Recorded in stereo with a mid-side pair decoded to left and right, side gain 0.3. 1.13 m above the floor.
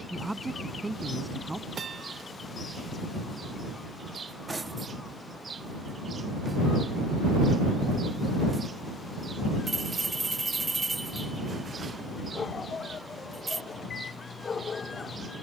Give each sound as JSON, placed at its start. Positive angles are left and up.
{"t": 0.1, "sound": "a man speaking", "azimuth_deg": -25}
{"t": 1.8, "sound": "a bell", "azimuth_deg": -65}
{"t": 4.2, "sound": "cutlery clinking", "azimuth_deg": -35}
{"t": 9.7, "sound": "a bell", "azimuth_deg": -25}
{"t": 13.7, "sound": "a microwave", "azimuth_deg": 65}